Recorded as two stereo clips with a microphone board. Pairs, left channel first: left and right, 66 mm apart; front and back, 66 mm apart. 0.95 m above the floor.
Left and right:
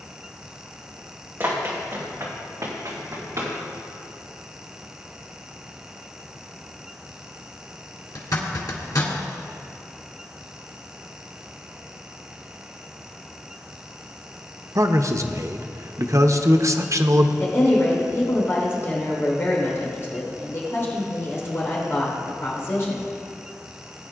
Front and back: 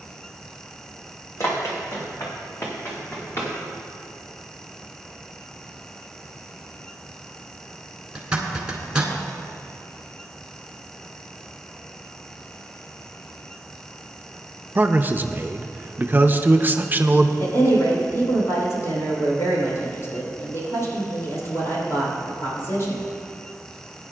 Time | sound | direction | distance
1.4 | running footsteps | 35° right | 2.5 m
8.2 | a zipper | 105° left | 1.8 m
14.8 | a man speaking | 120° right | 0.7 m
17.4 | a woman speaking | 40° left | 3.5 m